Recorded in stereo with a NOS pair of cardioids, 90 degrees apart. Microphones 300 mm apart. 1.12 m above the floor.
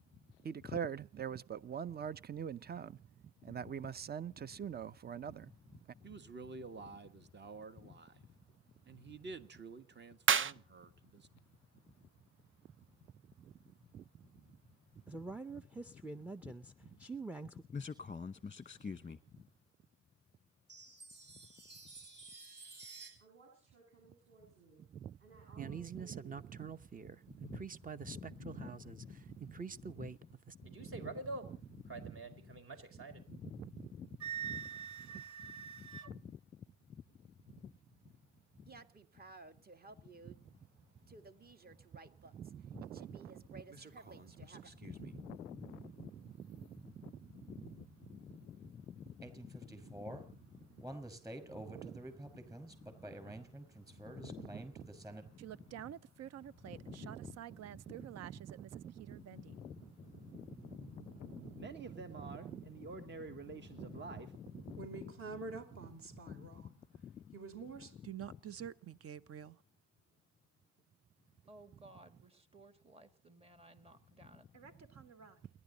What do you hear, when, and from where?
0.5 s a man speaking: 35° right, 0.7 m
6.0 s a man speaking: 35° right, 1.6 m
10.3 s a clap: 45° right, 0.5 m
15.1 s a woman speaking: 5° right, 0.6 m
17.7 s a man speaking: 20° left, 0.9 m
20.7 s a chime: 35° right, 7.5 m
23.2 s a woman speaking: 45° right, 8 m
25.6 s a man speaking: 30° right, 1.0 m
30.6 s a man speaking: 45° right, 4.5 m
34.2 s a flute: 70° right, 0.7 m
38.7 s a woman speaking: 30° right, 1.9 m
43.7 s a man speaking: 35° right, 2.5 m
49.2 s a man speaking: 10° right, 5.5 m
55.4 s a woman speaking: 60° right, 0.5 m
61.6 s a man speaking: 40° right, 1.4 m
64.8 s a woman speaking: 45° right, 5 m
68.0 s a woman speaking: 50° right, 1.0 m
71.5 s a woman speaking: 20° right, 2 m
74.5 s a woman speaking: 65° right, 3 m